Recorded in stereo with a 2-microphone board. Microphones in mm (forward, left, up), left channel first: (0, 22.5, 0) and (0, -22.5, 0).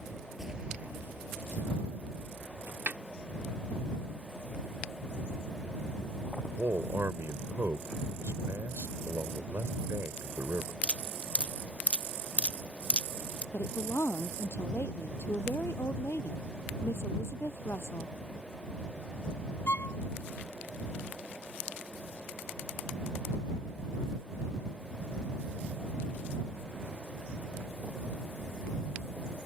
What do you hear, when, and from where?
0.4 s footsteps: 5° right (ahead or behind); by 2.8 s 50° right (ahead or behind)
2.9 s a snare drum: 45° right (ahead or behind)
6.5 s a man speaking: 70° right (ahead or behind)
10.8 s dripping: 25° left (ahead or behind)
13.5 s a woman speaking: 60° left (ahead or behind)
19.7 s a violin: 60° left (ahead or behind)